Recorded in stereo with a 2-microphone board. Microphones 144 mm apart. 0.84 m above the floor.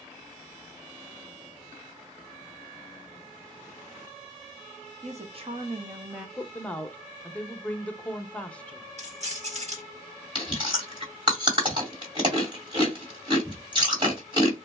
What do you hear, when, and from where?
5.0 s a woman speaking: 50° right (ahead or behind), 0.9 m; by 6.3 s 5° right (ahead or behind), 0.6 m
6.4 s a woman speaking: 10° left (ahead or behind), 0.7 m
9.0 s keys jangling: 50° right (ahead or behind), 1.4 m
10.3 s chewing: 35° right (ahead or behind), 2 m